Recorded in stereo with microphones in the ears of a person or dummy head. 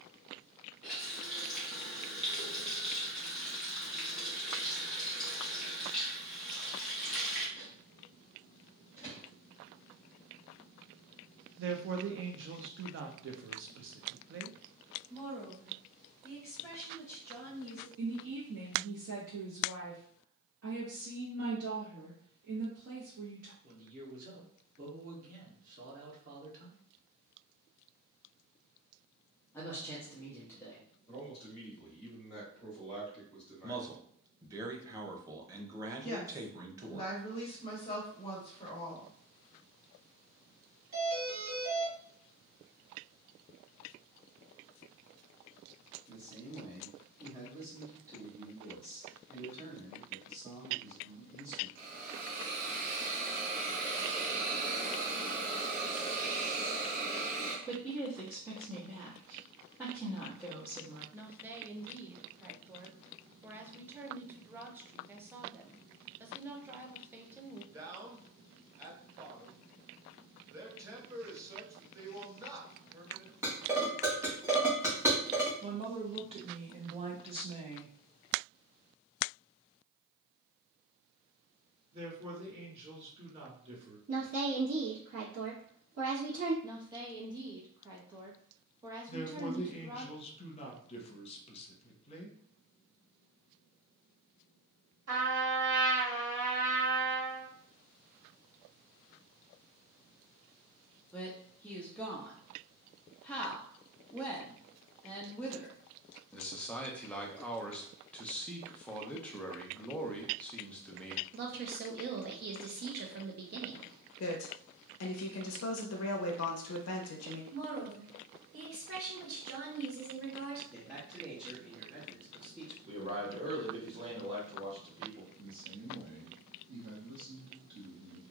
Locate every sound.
0.8 s a running tap: centre (ahead or behind), 0.9 m
7.6 s a microwave: 10° left (ahead or behind), 1.2 m
11.6 s a man speaking: 60° right (ahead or behind), 0.5 m
15.1 s a woman speaking: 5° left (ahead or behind), 0.7 m
18.0 s a woman speaking: 70° right (ahead or behind), 1.0 m
23.6 s a man speaking: 40° right (ahead or behind), 0.9 m
29.5 s a man speaking: 10° left (ahead or behind), 0.7 m
31.1 s a man speaking: 5° left (ahead or behind), 1.3 m
33.6 s a man speaking: 20° right (ahead or behind), 0.6 m
36.0 s a woman speaking: 25° left (ahead or behind), 1.0 m
40.9 s a doorbell: 45° right (ahead or behind), 1.4 m
46.1 s a man speaking: 20° right (ahead or behind), 1.3 m
51.8 s a hiss: 40° right (ahead or behind), 1.1 m
57.7 s a woman speaking: 10° right (ahead or behind), 1.0 m
61.1 s a woman speaking: 10° right (ahead or behind), 0.5 m
67.7 s a man speaking: 15° right (ahead or behind), 0.8 m
73.4 s dishes clattering: 20° right (ahead or behind), 0.9 m
75.6 s a woman speaking: 30° right (ahead or behind), 0.7 m
81.9 s a man speaking: 30° right (ahead or behind), 1.5 m
84.1 s a woman speaking: 75° right (ahead or behind), 1.1 m
86.6 s a woman speaking: 20° right (ahead or behind), 0.9 m
89.1 s a man speaking: 30° left (ahead or behind), 0.7 m
95.1 s a trumpet: 70° right (ahead or behind), 1.7 m
101.1 s a woman speaking: 5° left (ahead or behind), 0.5 m
106.3 s a man speaking: 5° left (ahead or behind), 0.5 m
111.3 s a woman speaking: 50° right (ahead or behind), 0.6 m
114.2 s a woman speaking: 80° left, 0.5 m
117.5 s a woman speaking: 70° right (ahead or behind), 1.4 m
120.7 s a man speaking: 5° right (ahead or behind), 0.7 m
122.9 s a man speaking: 30° right (ahead or behind), 1.1 m
125.4 s a man speaking: 60° right (ahead or behind), 1.1 m